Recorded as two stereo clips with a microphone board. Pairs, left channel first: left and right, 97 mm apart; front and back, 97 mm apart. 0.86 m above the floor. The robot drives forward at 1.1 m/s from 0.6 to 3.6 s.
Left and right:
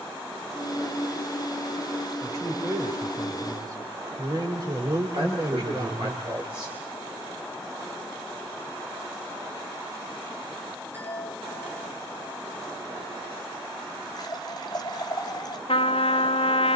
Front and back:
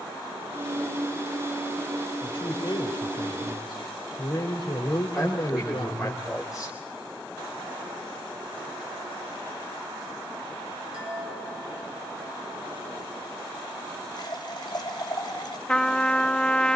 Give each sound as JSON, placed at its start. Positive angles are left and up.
{"t": 2.2, "sound": "a man speaking", "azimuth_deg": -35, "distance_m": 5.0}
{"t": 5.1, "sound": "a man speaking", "azimuth_deg": -95, "distance_m": 4.0}
{"t": 10.9, "sound": "a chime", "azimuth_deg": -155, "distance_m": 8.5}
{"t": 14.2, "sound": "a running tap", "azimuth_deg": 40, "distance_m": 2.0}
{"t": 15.7, "sound": "a trumpet", "azimuth_deg": 80, "distance_m": 0.5}